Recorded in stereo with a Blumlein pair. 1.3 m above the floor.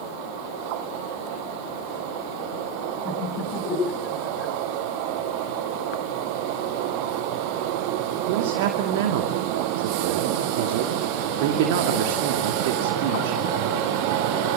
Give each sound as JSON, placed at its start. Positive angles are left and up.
{"t": 3.0, "sound": "laughter", "azimuth_deg": 15, "distance_m": 8.0}
{"t": 8.3, "sound": "a man speaking", "azimuth_deg": -50, "distance_m": 2.5}